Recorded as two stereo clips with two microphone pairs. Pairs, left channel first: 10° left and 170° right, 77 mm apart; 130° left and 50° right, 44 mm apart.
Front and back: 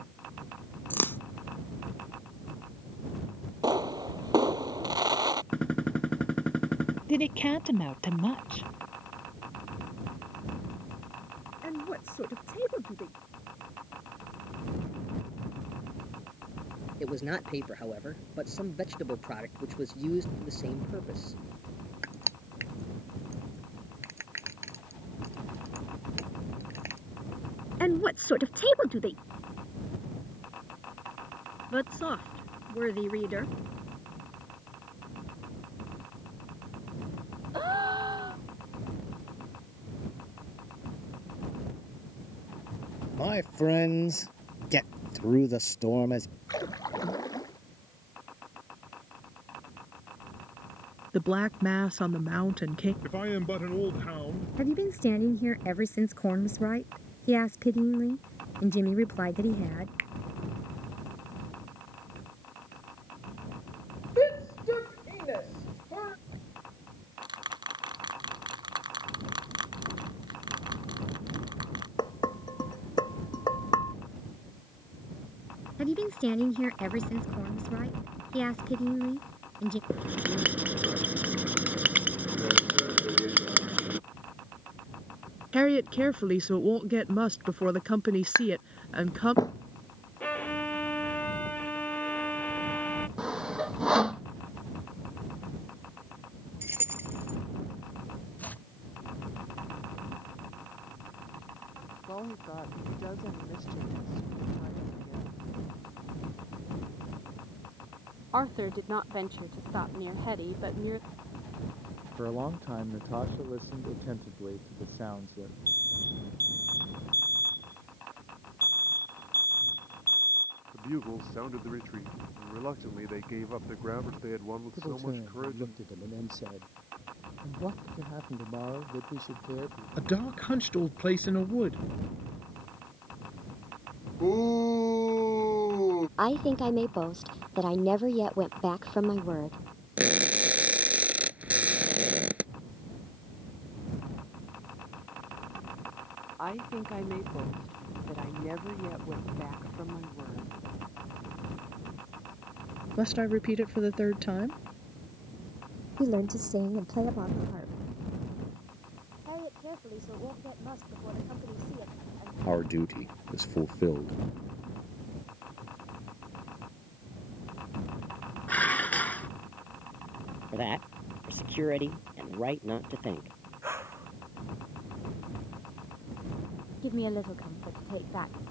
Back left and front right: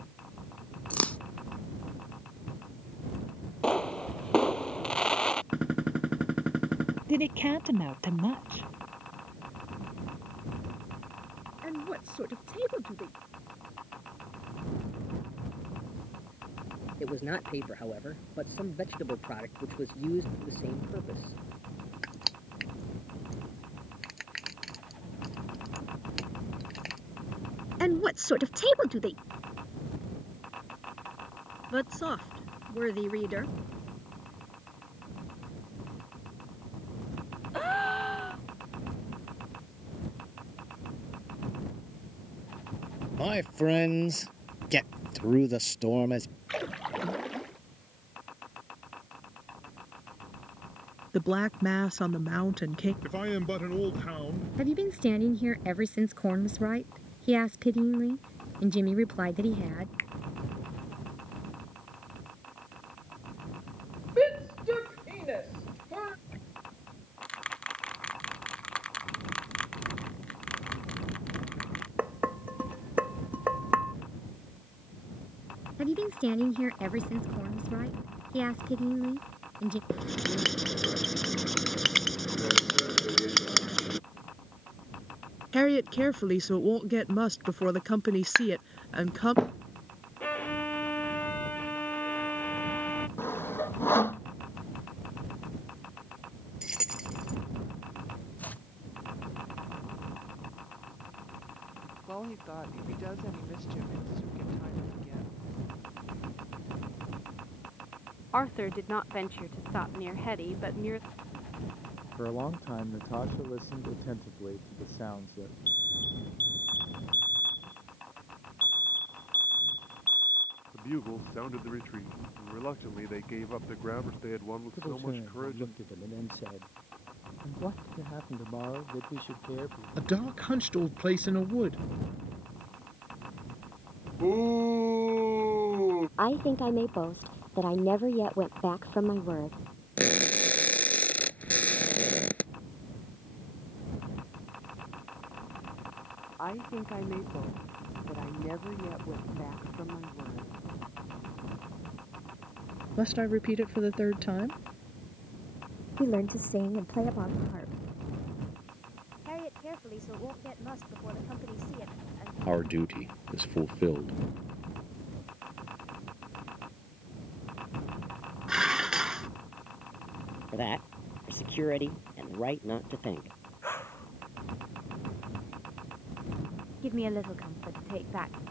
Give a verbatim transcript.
Then it can't amount to much. And what sort of table do they... It was not paper, however, but some vegetable product which was used for the same purpose. And what sort of table do they... But soft, worthy reader. My friends, get through the storm as... The black mass on the mountain came... If I am but an old hound... Have you been standing here ever since corn was ripe? He asked pityingly, and Jimmy replied that he had. Mister Penis! For... Have you been standing here ever since corn was ripe? He asked pityingly, and Jimmy... Carry it carefully so it won't get mussed before the company see it, and come... Well, he thought, if he does any mischief, he'll soon find him again. Arthur did not venture to stop near Hetty, but merely... For a long time, Natasha listened attentively to the sounds that... The bugles sounded the retreat, and reluctantly they gave up the ground which they had won with People so much courage. Looked at them and then said, "And what can happen tomorrow that we should care for?" A dark, hunched old place in a wood. Ooh! I think I may boast that I never yet went back from my word. I think I may boast that I never yet went back from my word. Must I repeat it for the third time? He learned to sing and play upon the harp. Carry it carefully so it won't get mussed before the company see it. And... Our duty is fulfilled. For that, for security, and the right not to think. Give me a little comfort to take back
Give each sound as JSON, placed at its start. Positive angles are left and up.
{"t": 0.9, "sound": "a crack", "azimuth_deg": 75}
{"t": 3.6, "sound": "a pop", "azimuth_deg": -165}
{"t": 5.5, "sound": "a gunshot", "azimuth_deg": -40}
{"t": 7.1, "sound": "a woman speaking", "azimuth_deg": -60}
{"t": 11.6, "sound": "a woman speaking", "azimuth_deg": -20}
{"t": 17.0, "sound": "a man speaking", "azimuth_deg": 110}
{"t": 22.0, "sound": "crushing", "azimuth_deg": -130}
{"t": 27.8, "sound": "a woman speaking", "azimuth_deg": 10}
{"t": 31.7, "sound": "a woman speaking", "azimuth_deg": 50}
{"t": 37.5, "sound": "a gasp", "azimuth_deg": -150}
{"t": 43.2, "sound": "a man speaking", "azimuth_deg": 45}
{"t": 46.5, "sound": "a splash", "azimuth_deg": 45}
{"t": 51.1, "sound": "a woman speaking", "azimuth_deg": -115}
{"t": 53.0, "sound": "a man speaking", "azimuth_deg": 60}
{"t": 54.6, "sound": "a woman speaking", "azimuth_deg": -5}
{"t": 60.0, "sound": "a finger snap", "azimuth_deg": 130}
{"t": 64.2, "sound": "a shout", "azimuth_deg": 10}
{"t": 66.3, "sound": "ticking", "azimuth_deg": -165}
{"t": 72.0, "sound": "dishes clattering", "azimuth_deg": 0}
{"t": 75.8, "sound": "a woman speaking", "azimuth_deg": -55}
{"t": 79.9, "sound": "writing", "azimuth_deg": -150}
{"t": 85.5, "sound": "a woman speaking", "azimuth_deg": -135}
{"t": 88.3, "sound": "tapping", "azimuth_deg": 45}
{"t": 90.2, "sound": "a violin", "azimuth_deg": 80}
{"t": 93.2, "sound": "sawing", "azimuth_deg": 115}
{"t": 96.6, "sound": "keys jangling", "azimuth_deg": -120}
{"t": 98.4, "sound": "chopping", "azimuth_deg": 80}
{"t": 102.1, "sound": "a woman speaking", "azimuth_deg": 45}
{"t": 108.3, "sound": "a woman speaking", "azimuth_deg": 175}
{"t": 112.2, "sound": "a man speaking", "azimuth_deg": 135}
{"t": 115.7, "sound": "an alarm", "azimuth_deg": 160}
{"t": 120.7, "sound": "a man speaking", "azimuth_deg": 150}
{"t": 124.8, "sound": "a man speaking", "azimuth_deg": 155}
{"t": 130.0, "sound": "a man speaking", "azimuth_deg": -40}
{"t": 134.2, "sound": "a shout", "azimuth_deg": -25}
{"t": 136.2, "sound": "a woman speaking", "azimuth_deg": 95}
{"t": 140.0, "sound": "crushing", "azimuth_deg": 135}
{"t": 146.4, "sound": "a woman speaking", "azimuth_deg": 110}
{"t": 153.0, "sound": "a woman speaking", "azimuth_deg": -95}
{"t": 156.0, "sound": "a woman speaking", "azimuth_deg": 170}
{"t": 159.2, "sound": "a woman speaking", "azimuth_deg": -155}
{"t": 162.5, "sound": "a man speaking", "azimuth_deg": -5}
{"t": 168.5, "sound": "dishes clattering", "azimuth_deg": -5}
{"t": 170.5, "sound": "a man speaking", "azimuth_deg": 135}
{"t": 173.6, "sound": "breathing", "azimuth_deg": 140}
{"t": 176.8, "sound": "a woman speaking", "azimuth_deg": -5}